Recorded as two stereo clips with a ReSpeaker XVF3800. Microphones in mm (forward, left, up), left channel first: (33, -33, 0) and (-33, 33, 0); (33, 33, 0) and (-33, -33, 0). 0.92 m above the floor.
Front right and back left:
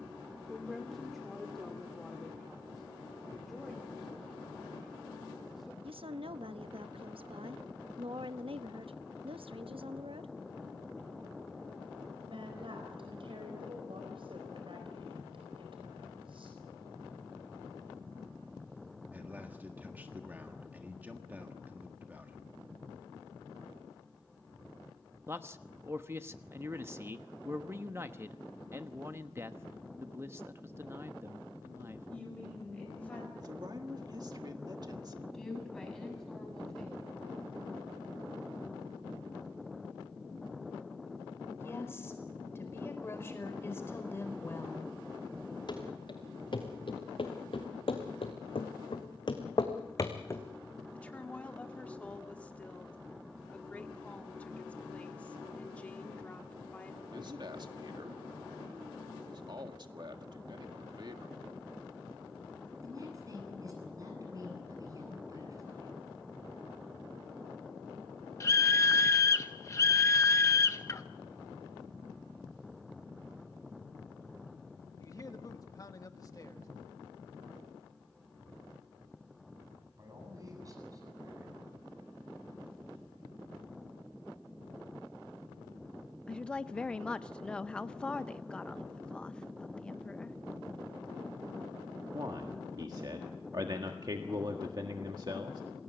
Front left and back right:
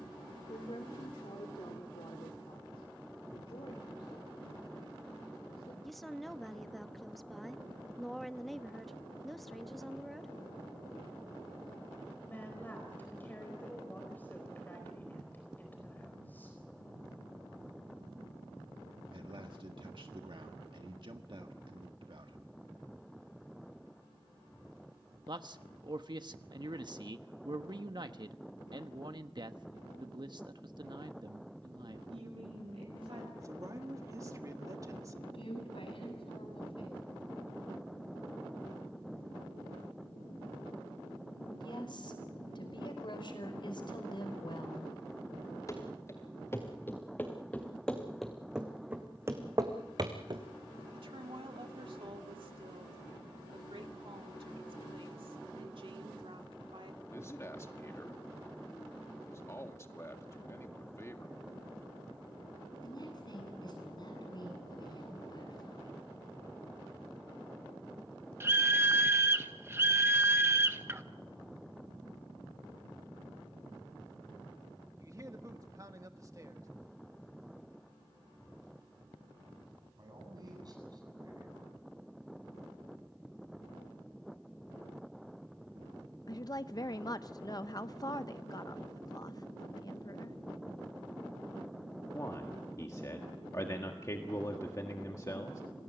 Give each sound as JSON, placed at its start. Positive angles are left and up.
{"t": 0.5, "sound": "a woman speaking", "azimuth_deg": 45, "distance_m": 2.0}
{"t": 5.8, "sound": "a woman speaking", "azimuth_deg": 135, "distance_m": 0.8}
{"t": 12.2, "sound": "a woman speaking", "azimuth_deg": 115, "distance_m": 4.5}
{"t": 19.1, "sound": "a man speaking", "azimuth_deg": -155, "distance_m": 1.6}
{"t": 25.3, "sound": "a man speaking", "azimuth_deg": -165, "distance_m": 1.1}
{"t": 32.1, "sound": "a woman speaking", "azimuth_deg": -120, "distance_m": 5.5}
{"t": 33.4, "sound": "a woman speaking", "azimuth_deg": 175, "distance_m": 1.7}
{"t": 35.3, "sound": "a woman speaking", "azimuth_deg": 40, "distance_m": 8.0}
{"t": 41.6, "sound": "a woman speaking", "azimuth_deg": 20, "distance_m": 4.5}
{"t": 45.7, "sound": "running footsteps", "azimuth_deg": -10, "distance_m": 5.5}
{"t": 50.9, "sound": "a woman speaking", "azimuth_deg": -120, "distance_m": 2.0}
{"t": 57.0, "sound": "a man speaking", "azimuth_deg": 105, "distance_m": 1.8}
{"t": 62.8, "sound": "a woman speaking", "azimuth_deg": 85, "distance_m": 8.5}
{"t": 68.4, "sound": "a scream", "azimuth_deg": -85, "distance_m": 0.7}
{"t": 75.0, "sound": "a man speaking", "azimuth_deg": -90, "distance_m": 1.6}
{"t": 80.0, "sound": "a man speaking", "azimuth_deg": -175, "distance_m": 7.5}
{"t": 86.3, "sound": "a woman speaking", "azimuth_deg": 30, "distance_m": 0.5}
{"t": 92.1, "sound": "a man speaking", "azimuth_deg": 95, "distance_m": 1.6}